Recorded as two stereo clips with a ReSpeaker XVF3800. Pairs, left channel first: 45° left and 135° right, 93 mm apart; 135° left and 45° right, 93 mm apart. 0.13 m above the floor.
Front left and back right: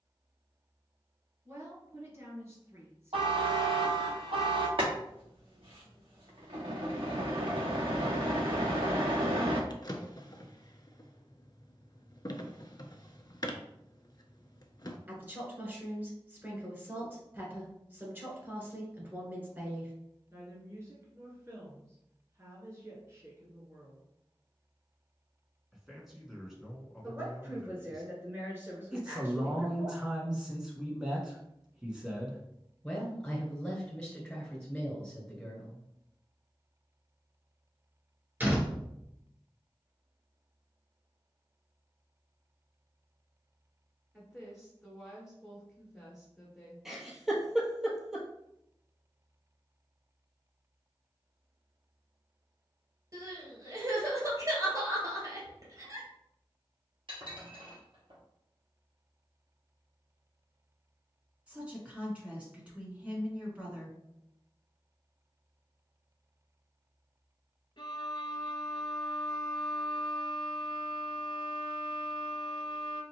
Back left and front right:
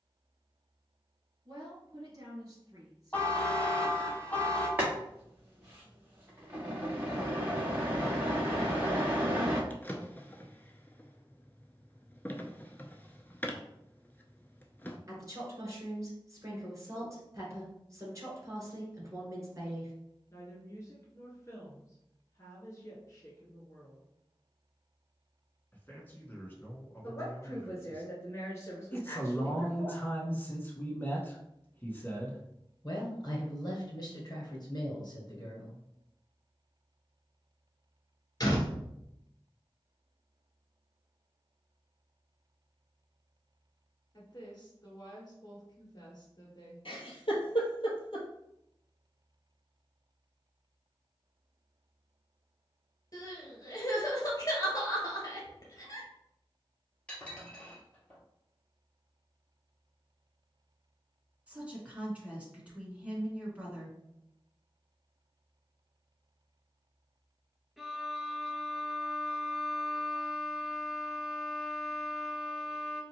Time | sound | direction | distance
1.4 | a woman speaking | 80° right | 2 m
3.1 | a buzzer | 150° right | 1.0 m
4.8 | boiling | 110° right | 1.9 m
9.7 | a drawer | 70° left | 0.5 m
15.1 | a woman speaking | 75° right | 1.7 m
20.3 | a woman speaking | straight behind | 1.6 m
25.7 | a man speaking | 145° left | 1.3 m
27.0 | a woman speaking | 175° left | 1.9 m
28.9 | a man speaking | 155° left | 1.2 m
32.8 | a man speaking | 125° left | 1.7 m
38.4 | a door slam | 160° left | 1.5 m
44.1 | a woman speaking | 140° left | 1.7 m
46.9 | a giggle | 140° left | 1.0 m
53.1 | crying | straight behind | 1.7 m
57.1 | dishes clattering | 150° right | 1.9 m
61.5 | a woman speaking | 90° right | 1.6 m
67.8 | a violin | 45° left | 0.7 m